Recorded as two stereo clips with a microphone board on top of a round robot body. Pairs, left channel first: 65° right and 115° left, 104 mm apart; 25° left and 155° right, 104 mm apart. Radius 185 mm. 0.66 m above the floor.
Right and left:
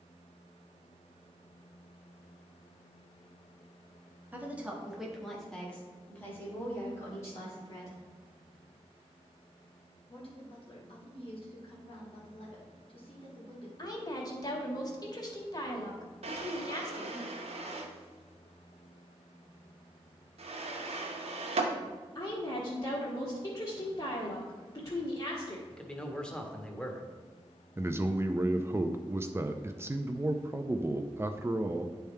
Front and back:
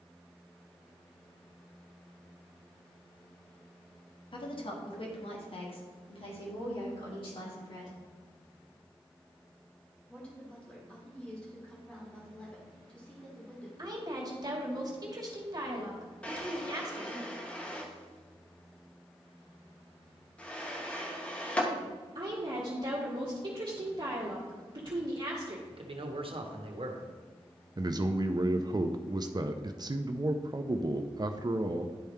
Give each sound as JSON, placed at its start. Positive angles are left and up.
{"t": 4.3, "sound": "a woman speaking", "azimuth_deg": 45, "distance_m": 1.6}
{"t": 10.1, "sound": "a woman speaking", "azimuth_deg": -50, "distance_m": 2.0}
{"t": 13.8, "sound": "a woman speaking", "azimuth_deg": -110, "distance_m": 2.0}
{"t": 16.2, "sound": "a drawer", "azimuth_deg": 100, "distance_m": 0.7}
{"t": 22.1, "sound": "a woman speaking", "azimuth_deg": -115, "distance_m": 1.5}
{"t": 25.7, "sound": "a man speaking", "azimuth_deg": -145, "distance_m": 1.3}
{"t": 27.8, "sound": "a man speaking", "azimuth_deg": 170, "distance_m": 0.6}